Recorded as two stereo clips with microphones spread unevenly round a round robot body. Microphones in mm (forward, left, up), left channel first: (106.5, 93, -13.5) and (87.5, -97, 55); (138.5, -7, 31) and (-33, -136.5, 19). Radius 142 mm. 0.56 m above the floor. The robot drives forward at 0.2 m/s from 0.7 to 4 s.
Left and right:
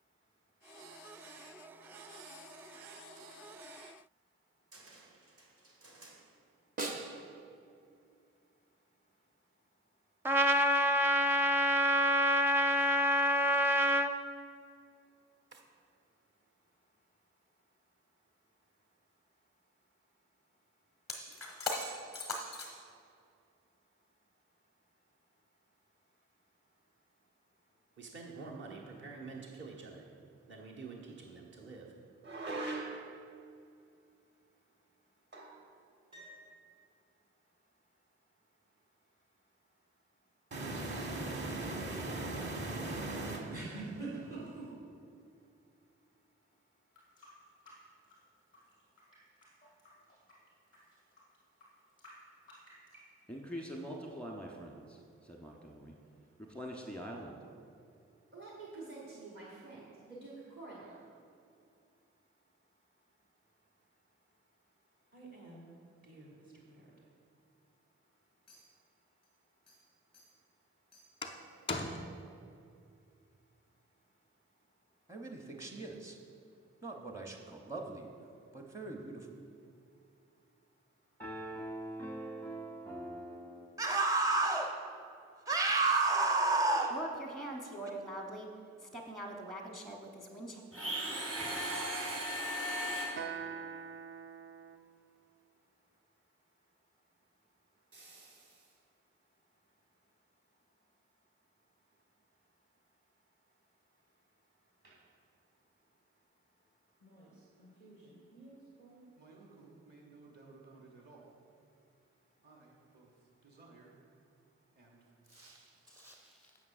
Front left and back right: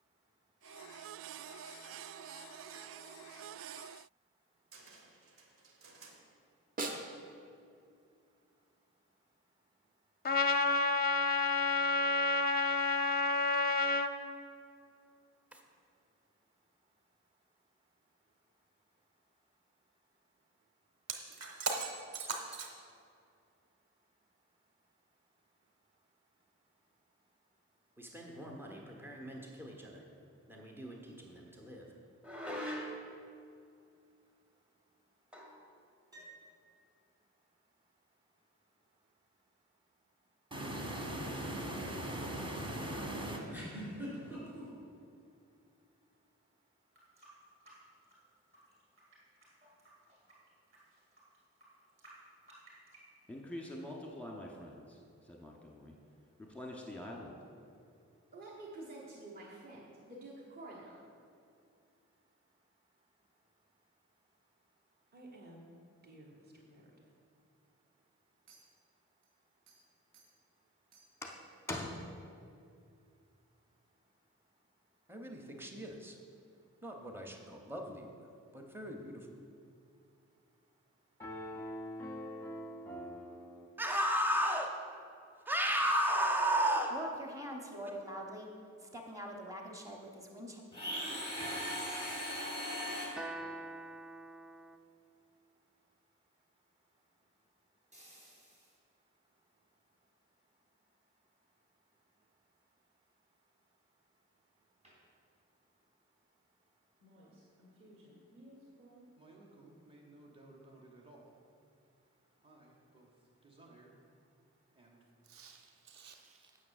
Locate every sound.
4.7 s a cupboard door: 130° right, 1.5 m
6.8 s a snare drum: 155° right, 0.9 m
10.2 s a trumpet: straight ahead, 0.6 m
15.5 s a drawer: 60° right, 1.1 m
21.1 s breaking glass: 175° left, 0.7 m
28.0 s a man speaking: 65° right, 1.3 m
32.2 s dishes clattering: 60° right, 2 m
36.1 s a piano: 70° right, 3.5 m
40.5 s a hiss: 75° right, 1.6 m
43.5 s a giggle: 60° right, 4 m
47.0 s a running tap: 150° left, 1.8 m
53.3 s a man speaking: 120° left, 0.9 m
58.3 s a woman speaking: 140° right, 1.4 m
65.1 s a woman speaking: 155° right, 1.7 m
68.5 s a clink: 170° left, 1.9 m
71.2 s a door slam: 115° left, 0.5 m
75.1 s a man speaking: 165° left, 0.7 m
81.2 s a piano: 115° left, 0.6 m
83.8 s a scream: 165° left, 0.7 m
86.9 s a woman speaking: 150° left, 0.8 m
90.7 s a blender: 30° right, 4 m
93.2 s a guitar: 60° right, 0.7 m
97.9 s frying: 85° right, 3.5 m
104.8 s a cupboard door: 85° right, 4 m
107.0 s a woman speaking: 160° right, 2.0 m
109.2 s a man speaking: 115° right, 1.3 m
115.2 s footsteps: 145° right, 1.2 m; by 116.7 s 65° right, 0.5 m